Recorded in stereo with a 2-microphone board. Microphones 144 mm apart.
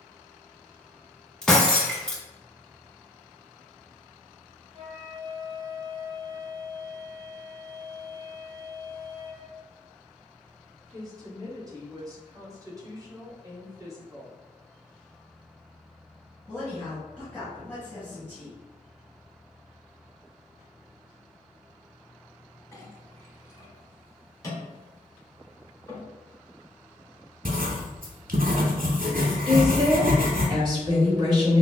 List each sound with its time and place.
1.4 s breaking glass: 5° left (ahead or behind), 1.5 m
4.7 s a flute: 50° right (ahead or behind), 1.3 m
10.9 s a woman speaking: 25° right (ahead or behind), 1.6 m
16.5 s a woman speaking: 10° left (ahead or behind), 1.8 m
22.7 s a clink: 25° left (ahead or behind), 1.4 m
27.4 s writing: 75° right (ahead or behind), 0.8 m
29.5 s a woman speaking: 30° right (ahead or behind), 1.8 m